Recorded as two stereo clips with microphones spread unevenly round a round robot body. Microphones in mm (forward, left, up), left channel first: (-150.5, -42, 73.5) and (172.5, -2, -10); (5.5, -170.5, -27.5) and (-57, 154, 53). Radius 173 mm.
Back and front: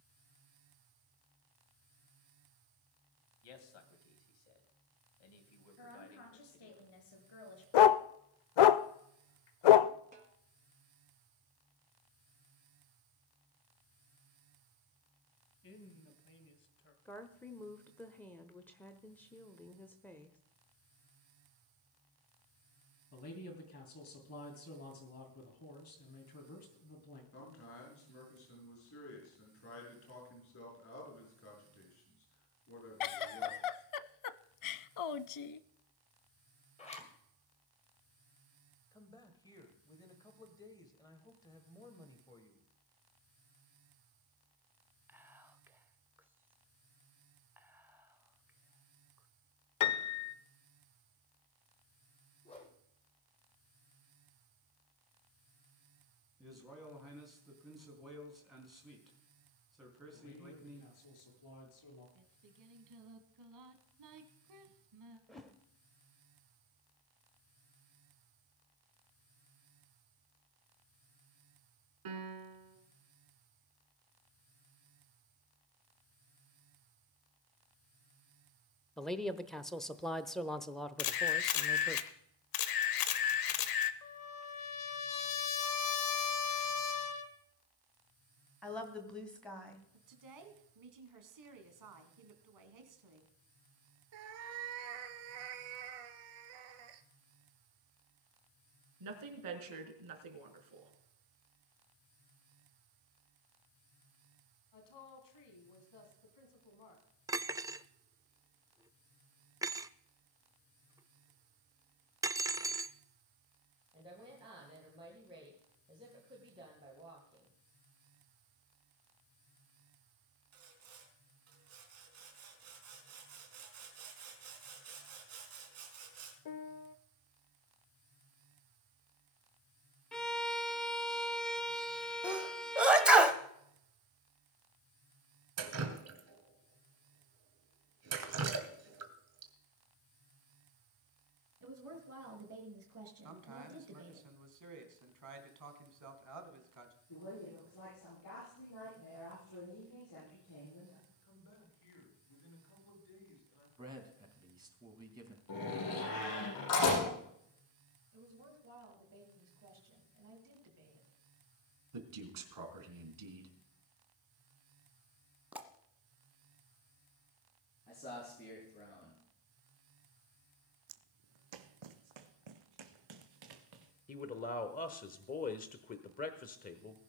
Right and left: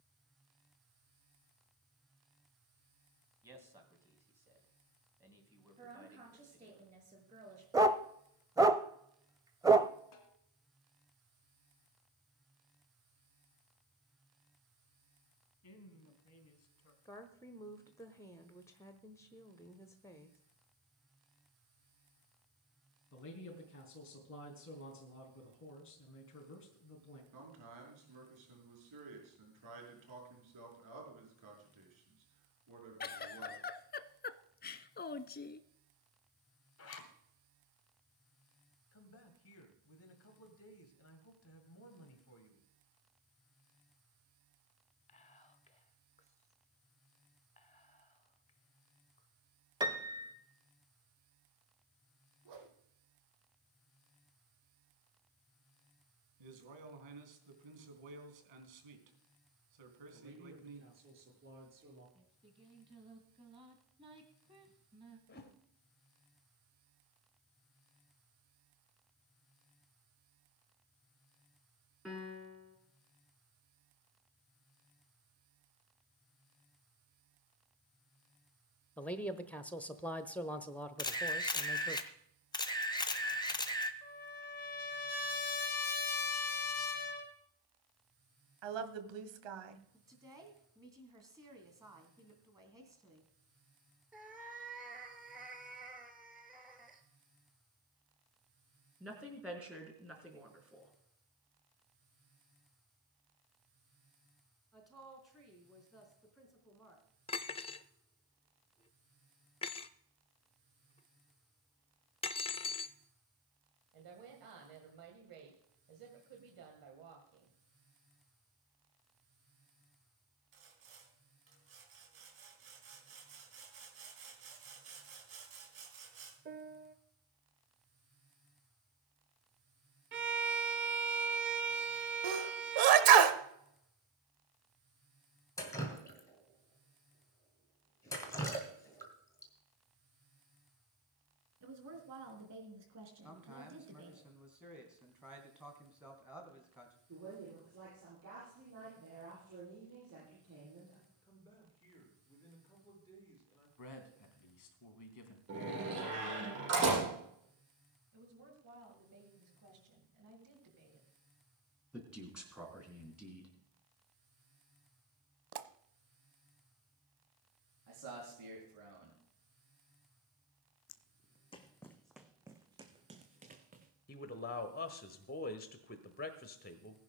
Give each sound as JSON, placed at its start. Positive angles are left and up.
{"t": 3.4, "sound": "a man speaking", "azimuth_deg": -170, "distance_m": 3.0}
{"t": 5.8, "sound": "a woman speaking", "azimuth_deg": 170, "distance_m": 7.0}
{"t": 7.7, "sound": "a dog barking", "azimuth_deg": -170, "distance_m": 0.7}
{"t": 10.1, "sound": "a snare drum", "azimuth_deg": -55, "distance_m": 3.0}
{"t": 15.6, "sound": "a woman speaking", "azimuth_deg": -115, "distance_m": 2.5}
{"t": 17.1, "sound": "a woman speaking", "azimuth_deg": -60, "distance_m": 1.1}
{"t": 23.1, "sound": "a man speaking", "azimuth_deg": -125, "distance_m": 3.5}
{"t": 27.3, "sound": "a man speaking", "azimuth_deg": 135, "distance_m": 6.5}
{"t": 33.0, "sound": "a giggle", "azimuth_deg": -145, "distance_m": 0.6}
{"t": 36.8, "sound": "a zipper", "azimuth_deg": -95, "distance_m": 2.5}
{"t": 38.9, "sound": "a man speaking", "azimuth_deg": -85, "distance_m": 2.0}
{"t": 45.1, "sound": "whispering", "azimuth_deg": -50, "distance_m": 0.9}
{"t": 49.8, "sound": "a piano", "azimuth_deg": -170, "distance_m": 1.3}
{"t": 52.5, "sound": "a whoosh", "azimuth_deg": 115, "distance_m": 5.0}
{"t": 56.4, "sound": "a man speaking", "azimuth_deg": 90, "distance_m": 4.5}
{"t": 60.1, "sound": "a man speaking", "azimuth_deg": 160, "distance_m": 7.0}
{"t": 62.1, "sound": "singing", "azimuth_deg": 20, "distance_m": 1.7}
{"t": 65.3, "sound": "a whoosh", "azimuth_deg": -65, "distance_m": 1.2}
{"t": 72.0, "sound": "a piano", "azimuth_deg": 10, "distance_m": 2.5}
{"t": 79.0, "sound": "a man speaking", "azimuth_deg": -45, "distance_m": 0.8}
{"t": 81.0, "sound": "a camera shutter", "azimuth_deg": -145, "distance_m": 1.2}
{"t": 84.0, "sound": "a trumpet", "azimuth_deg": -130, "distance_m": 2.5}
{"t": 88.6, "sound": "a woman speaking", "azimuth_deg": 95, "distance_m": 2.5}
{"t": 89.9, "sound": "a woman speaking", "azimuth_deg": 15, "distance_m": 2.5}
{"t": 94.1, "sound": "a cat meowing", "azimuth_deg": 15, "distance_m": 1.4}
{"t": 99.0, "sound": "a woman speaking", "azimuth_deg": 10, "distance_m": 3.5}
{"t": 104.7, "sound": "a woman speaking", "azimuth_deg": -165, "distance_m": 3.5}
{"t": 107.3, "sound": "cutlery clinking", "azimuth_deg": -40, "distance_m": 0.5}
{"t": 113.9, "sound": "a woman speaking", "azimuth_deg": 70, "distance_m": 2.5}
{"t": 120.5, "sound": "sawing", "azimuth_deg": 40, "distance_m": 4.0}
{"t": 126.5, "sound": "a piano", "azimuth_deg": 170, "distance_m": 0.7}
{"t": 130.1, "sound": "a violin", "azimuth_deg": 65, "distance_m": 0.7}
{"t": 132.2, "sound": "a sneeze", "azimuth_deg": 85, "distance_m": 1.5}
{"t": 135.6, "sound": "dripping", "azimuth_deg": -5, "distance_m": 2.0}
{"t": 141.6, "sound": "a woman speaking", "azimuth_deg": 50, "distance_m": 5.0}
{"t": 143.2, "sound": "a man speaking", "azimuth_deg": 10, "distance_m": 3.5}
{"t": 147.1, "sound": "a woman speaking", "azimuth_deg": 150, "distance_m": 9.5}
{"t": 151.2, "sound": "a man speaking", "azimuth_deg": -160, "distance_m": 7.5}
{"t": 153.8, "sound": "a man speaking", "azimuth_deg": -65, "distance_m": 3.0}
{"t": 155.5, "sound": "a door slam", "azimuth_deg": 155, "distance_m": 9.5}
{"t": 158.1, "sound": "a woman speaking", "azimuth_deg": 60, "distance_m": 7.5}
{"t": 161.9, "sound": "a man speaking", "azimuth_deg": 10, "distance_m": 3.0}
{"t": 165.5, "sound": "a pop", "azimuth_deg": 90, "distance_m": 1.1}
{"t": 167.9, "sound": "a man speaking", "azimuth_deg": 120, "distance_m": 5.0}
{"t": 170.9, "sound": "footsteps", "azimuth_deg": -20, "distance_m": 0.9}
{"t": 174.1, "sound": "a man speaking", "azimuth_deg": -100, "distance_m": 1.1}